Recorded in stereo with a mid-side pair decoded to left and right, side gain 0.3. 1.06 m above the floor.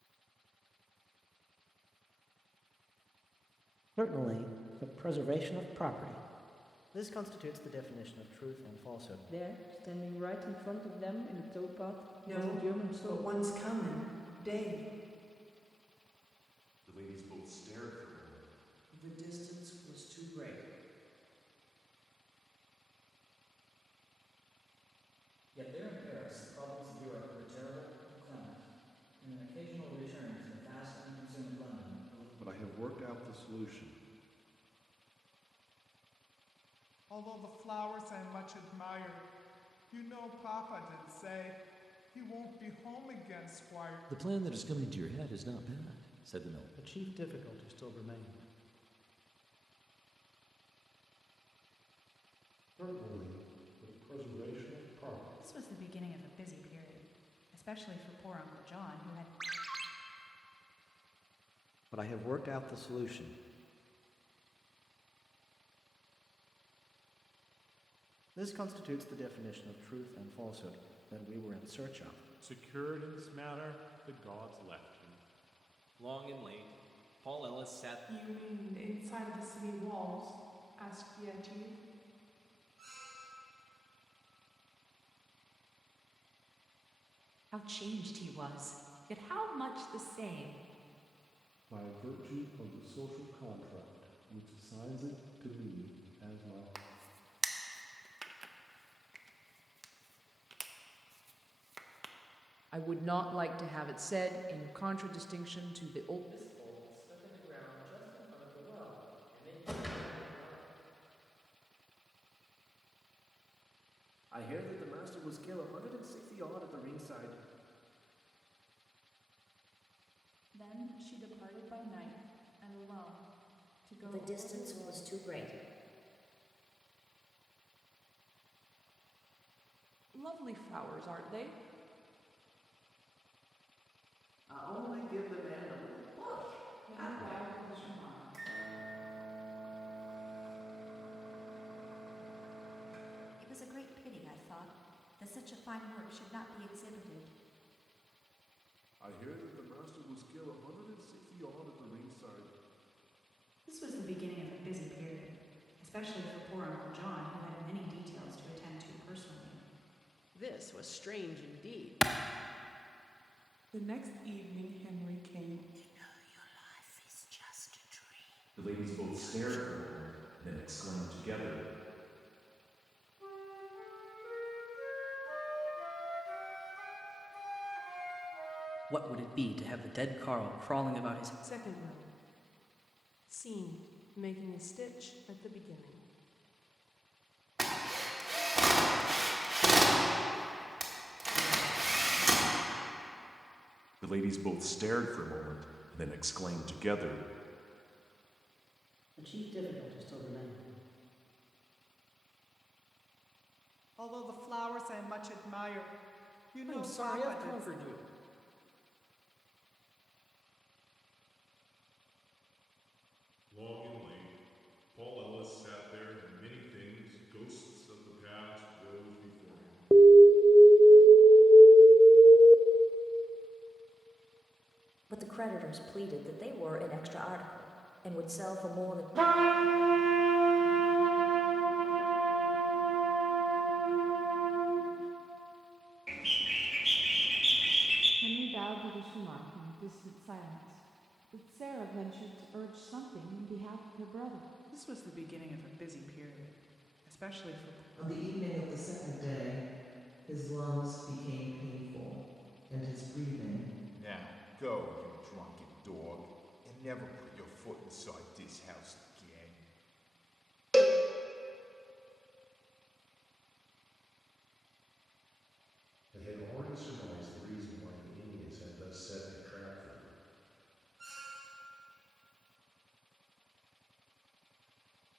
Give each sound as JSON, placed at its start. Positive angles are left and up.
{"t": 4.0, "sound": "a man speaking", "azimuth_deg": -10, "distance_m": 0.7}
{"t": 6.9, "sound": "a man speaking", "azimuth_deg": 45, "distance_m": 0.7}
{"t": 9.3, "sound": "a woman speaking", "azimuth_deg": 15, "distance_m": 0.6}
{"t": 12.3, "sound": "a woman speaking", "azimuth_deg": -10, "distance_m": 2.0}
{"t": 16.9, "sound": "a man speaking", "azimuth_deg": -30, "distance_m": 2.0}
{"t": 18.9, "sound": "a woman speaking", "azimuth_deg": -65, "distance_m": 1.7}
{"t": 25.6, "sound": "a man speaking", "azimuth_deg": -5, "distance_m": 1.8}
{"t": 32.4, "sound": "a man speaking", "azimuth_deg": -25, "distance_m": 1.0}
{"t": 37.1, "sound": "a woman speaking", "azimuth_deg": 65, "distance_m": 0.7}
{"t": 44.1, "sound": "a man speaking", "azimuth_deg": -40, "distance_m": 0.6}
{"t": 46.8, "sound": "a man speaking", "azimuth_deg": 30, "distance_m": 0.8}
{"t": 52.8, "sound": "a man speaking", "azimuth_deg": -10, "distance_m": 2.0}
{"t": 55.4, "sound": "a woman speaking", "azimuth_deg": 50, "distance_m": 0.8}
{"t": 59.4, "sound": "a ringtone", "azimuth_deg": -35, "distance_m": 0.6}
{"t": 61.9, "sound": "a man speaking", "azimuth_deg": 45, "distance_m": 0.5}
{"t": 68.4, "sound": "a man speaking", "azimuth_deg": -20, "distance_m": 0.7}
{"t": 72.4, "sound": "a man speaking", "azimuth_deg": -35, "distance_m": 0.8}
{"t": 76.0, "sound": "a man speaking", "azimuth_deg": -55, "distance_m": 0.7}
{"t": 78.1, "sound": "a woman speaking", "azimuth_deg": -15, "distance_m": 1.7}
{"t": 82.8, "sound": "a squeak", "azimuth_deg": -65, "distance_m": 3.0}
{"t": 87.5, "sound": "a woman speaking", "azimuth_deg": -55, "distance_m": 0.9}
{"t": 91.7, "sound": "a man speaking", "azimuth_deg": -40, "distance_m": 1.0}
{"t": 96.8, "sound": "a crack", "azimuth_deg": -35, "distance_m": 0.6}
{"t": 102.7, "sound": "a woman speaking", "azimuth_deg": -30, "distance_m": 0.6}
{"t": 106.3, "sound": "a man speaking", "azimuth_deg": -55, "distance_m": 2.5}
{"t": 109.7, "sound": "a whoosh", "azimuth_deg": 0, "distance_m": 1.7}
{"t": 114.3, "sound": "a man speaking", "azimuth_deg": -30, "distance_m": 1.3}
{"t": 120.5, "sound": "a woman speaking", "azimuth_deg": -15, "distance_m": 1.3}
{"t": 124.0, "sound": "a woman speaking", "azimuth_deg": 0, "distance_m": 1.3}
{"t": 130.1, "sound": "a woman speaking", "azimuth_deg": -45, "distance_m": 0.9}
{"t": 134.5, "sound": "a man speaking", "azimuth_deg": 5, "distance_m": 2.0}
{"t": 136.9, "sound": "a woman speaking", "azimuth_deg": -55, "distance_m": 3.0}
{"t": 138.3, "sound": "a microwave", "azimuth_deg": -65, "distance_m": 1.0}
{"t": 143.4, "sound": "a woman speaking", "azimuth_deg": 15, "distance_m": 1.4}
{"t": 149.0, "sound": "a man speaking", "azimuth_deg": -35, "distance_m": 1.2}
{"t": 153.7, "sound": "a woman speaking", "azimuth_deg": -35, "distance_m": 2.5}
{"t": 160.3, "sound": "a woman speaking", "azimuth_deg": 45, "distance_m": 0.6}
{"t": 162.0, "sound": "a clap", "azimuth_deg": 0, "distance_m": 0.6}
{"t": 163.7, "sound": "a woman speaking", "azimuth_deg": -45, "distance_m": 1.1}
{"t": 165.8, "sound": "whispering", "azimuth_deg": -15, "distance_m": 0.6}
{"t": 168.6, "sound": "a man speaking", "azimuth_deg": -55, "distance_m": 1.3}
{"t": 173.2, "sound": "a flute", "azimuth_deg": -35, "distance_m": 2.0}
{"t": 178.9, "sound": "a man speaking", "azimuth_deg": 0, "distance_m": 0.7}
{"t": 181.4, "sound": "a woman speaking", "azimuth_deg": 65, "distance_m": 0.6}
{"t": 187.6, "sound": "a drill", "azimuth_deg": -45, "distance_m": 1.4}
{"t": 194.0, "sound": "a man speaking", "azimuth_deg": -25, "distance_m": 0.8}
{"t": 199.2, "sound": "a man speaking", "azimuth_deg": -35, "distance_m": 2.5}
{"t": 204.0, "sound": "a woman speaking", "azimuth_deg": -10, "distance_m": 0.9}
{"t": 206.7, "sound": "a man speaking", "azimuth_deg": 5, "distance_m": 0.9}
{"t": 213.5, "sound": "a man speaking", "azimuth_deg": 0, "distance_m": 2.5}
{"t": 219.9, "sound": "an alarm", "azimuth_deg": 5, "distance_m": 0.6}
{"t": 225.1, "sound": "a woman speaking", "azimuth_deg": 0, "distance_m": 1.1}
{"t": 229.2, "sound": "a trumpet", "azimuth_deg": -65, "distance_m": 0.7}
{"t": 236.1, "sound": "a bird", "azimuth_deg": -15, "distance_m": 1.0}
{"t": 238.2, "sound": "a woman speaking", "azimuth_deg": -65, "distance_m": 0.6}
{"t": 244.7, "sound": "a woman speaking", "azimuth_deg": -15, "distance_m": 1.1}
{"t": 247.9, "sound": "a woman speaking", "azimuth_deg": 0, "distance_m": 3.0}
{"t": 254.0, "sound": "a man speaking", "azimuth_deg": 10, "distance_m": 1.1}
{"t": 260.7, "sound": "a cowbell", "azimuth_deg": -20, "distance_m": 0.8}
{"t": 266.1, "sound": "a man speaking", "azimuth_deg": -15, "distance_m": 3.0}
{"t": 271.0, "sound": "a squeak", "azimuth_deg": -50, "distance_m": 3.0}